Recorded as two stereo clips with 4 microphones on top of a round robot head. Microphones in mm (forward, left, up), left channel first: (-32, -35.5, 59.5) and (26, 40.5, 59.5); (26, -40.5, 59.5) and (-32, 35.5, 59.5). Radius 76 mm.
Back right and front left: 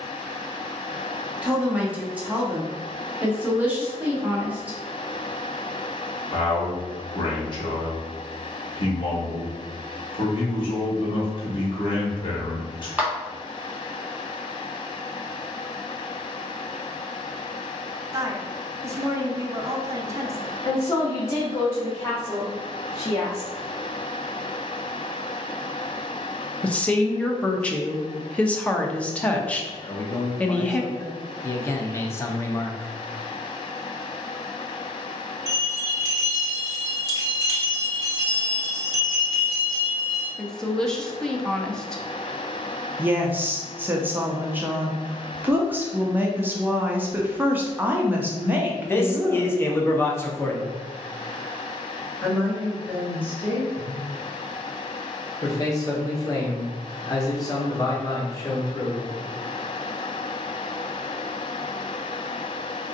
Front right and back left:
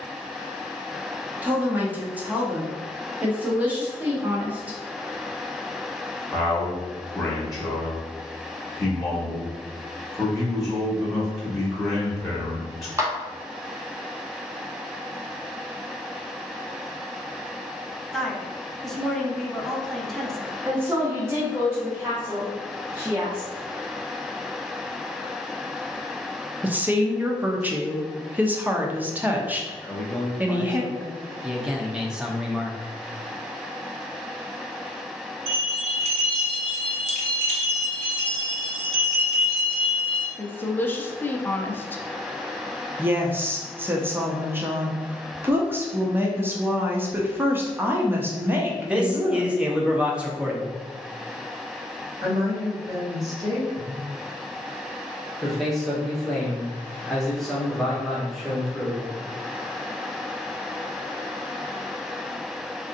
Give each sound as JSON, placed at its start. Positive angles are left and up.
{"t": 1.4, "sound": "a woman speaking", "azimuth_deg": 95, "distance_m": 1.0}
{"t": 3.2, "sound": "a woman speaking", "azimuth_deg": 85, "distance_m": 1.2}
{"t": 6.3, "sound": "a man speaking", "azimuth_deg": -140, "distance_m": 1.3}
{"t": 13.0, "sound": "a clap", "azimuth_deg": 115, "distance_m": 1.1}
{"t": 18.1, "sound": "a woman speaking", "azimuth_deg": 30, "distance_m": 0.8}
{"t": 20.6, "sound": "a woman speaking", "azimuth_deg": -175, "distance_m": 0.9}
{"t": 26.6, "sound": "a woman speaking", "azimuth_deg": 175, "distance_m": 0.6}
{"t": 29.8, "sound": "a man speaking", "azimuth_deg": -130, "distance_m": 0.7}
{"t": 31.4, "sound": "a man speaking", "azimuth_deg": -155, "distance_m": 0.7}
{"t": 35.5, "sound": "a bell", "azimuth_deg": 105, "distance_m": 0.6}
{"t": 40.4, "sound": "a woman speaking", "azimuth_deg": -60, "distance_m": 0.6}
{"t": 43.0, "sound": "a woman speaking", "azimuth_deg": 95, "distance_m": 0.7}
{"t": 48.9, "sound": "a man speaking", "azimuth_deg": -165, "distance_m": 0.8}
{"t": 52.2, "sound": "a woman speaking", "azimuth_deg": 170, "distance_m": 1.8}
{"t": 55.4, "sound": "a man speaking", "azimuth_deg": -140, "distance_m": 1.1}